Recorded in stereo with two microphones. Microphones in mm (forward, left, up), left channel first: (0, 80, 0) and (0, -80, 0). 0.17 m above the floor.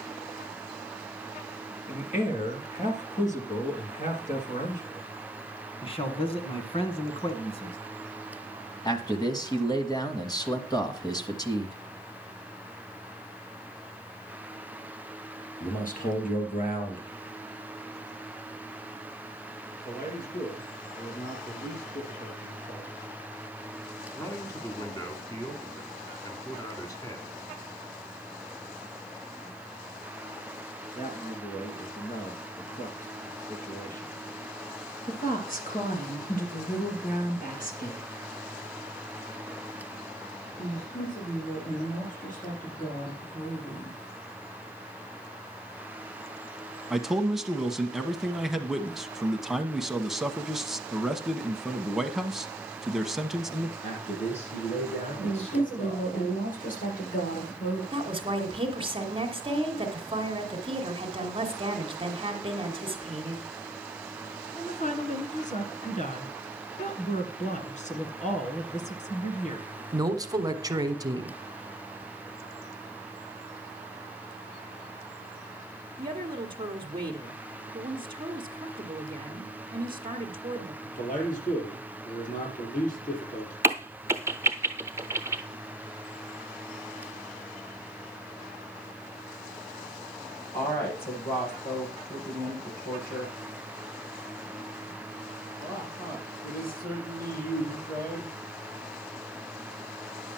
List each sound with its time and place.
1.9 s a man speaking: 50° left (ahead or behind), 3 m
5.8 s a man speaking: 35° left (ahead or behind), 1.9 m
8.8 s a man speaking: 25° left (ahead or behind), 1.6 m
15.6 s a man speaking: 60° left (ahead or behind), 3 m
19.7 s a man speaking: 60° left (ahead or behind), 4 m
24.1 s a man speaking: 20° left (ahead or behind), 2 m
30.9 s a man speaking: 55° left (ahead or behind), 2.5 m
35.1 s a woman speaking: 60° left (ahead or behind), 3.5 m
40.6 s a woman speaking: 55° left (ahead or behind), 5 m
46.9 s a man speaking: centre (ahead or behind), 1.0 m
53.8 s a man speaking: 45° left (ahead or behind), 8.5 m
55.2 s a woman speaking: 55° left (ahead or behind), 8.5 m
57.9 s a woman speaking: 35° right (ahead or behind), 1.9 m
64.5 s a woman speaking: 50° left (ahead or behind), 2.0 m
69.9 s a man speaking: 25° right (ahead or behind), 1.1 m
76.0 s a woman speaking: 30° right (ahead or behind), 1.7 m
80.8 s a man speaking: 55° left (ahead or behind), 6 m
83.6 s a crack: 15° right (ahead or behind), 0.9 m
90.5 s a woman speaking: 80° left, 8 m
95.6 s a man speaking: 65° left (ahead or behind), 5 m